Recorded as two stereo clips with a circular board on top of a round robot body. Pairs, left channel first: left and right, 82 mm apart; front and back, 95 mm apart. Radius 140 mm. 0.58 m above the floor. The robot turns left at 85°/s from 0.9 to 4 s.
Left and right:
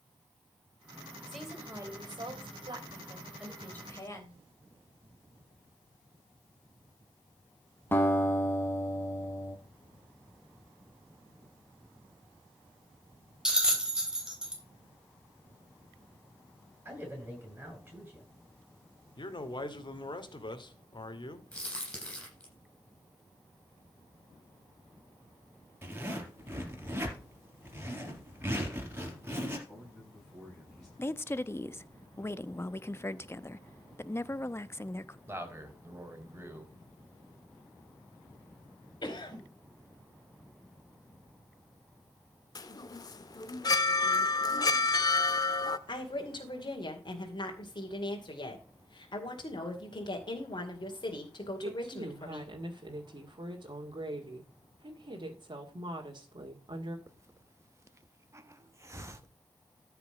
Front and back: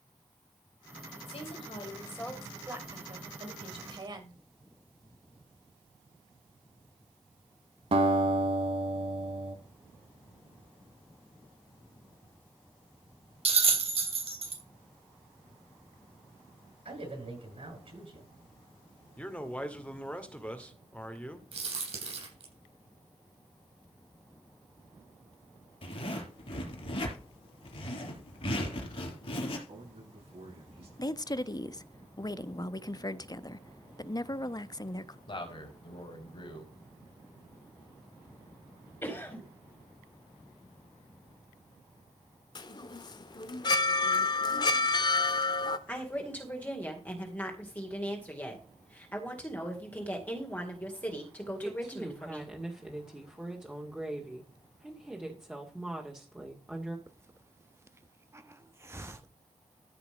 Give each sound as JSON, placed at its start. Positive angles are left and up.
{"t": 1.3, "sound": "a woman speaking", "azimuth_deg": 10, "distance_m": 4.0}
{"t": 7.9, "sound": "a guitar", "azimuth_deg": 155, "distance_m": 1.1}
{"t": 13.4, "sound": "a bell", "azimuth_deg": -170, "distance_m": 3.5}
{"t": 16.9, "sound": "a man speaking", "azimuth_deg": -160, "distance_m": 9.5}
{"t": 19.2, "sound": "a man speaking", "azimuth_deg": 75, "distance_m": 2.0}
{"t": 21.5, "sound": "a crack", "azimuth_deg": 170, "distance_m": 7.5}
{"t": 25.8, "sound": "a zipper", "azimuth_deg": -25, "distance_m": 3.5}
{"t": 29.7, "sound": "a man speaking", "azimuth_deg": 180, "distance_m": 7.5}
{"t": 31.0, "sound": "a woman speaking", "azimuth_deg": 35, "distance_m": 0.8}
{"t": 35.3, "sound": "a man speaking", "azimuth_deg": -35, "distance_m": 4.0}
{"t": 39.0, "sound": "a cough", "azimuth_deg": 65, "distance_m": 3.5}
{"t": 42.5, "sound": "a chime", "azimuth_deg": 50, "distance_m": 0.6}
{"t": 45.9, "sound": "a woman speaking", "azimuth_deg": 70, "distance_m": 2.5}
{"t": 51.6, "sound": "a woman speaking", "azimuth_deg": -100, "distance_m": 2.5}
{"t": 57.1, "sound": "a hiss", "azimuth_deg": -125, "distance_m": 1.3}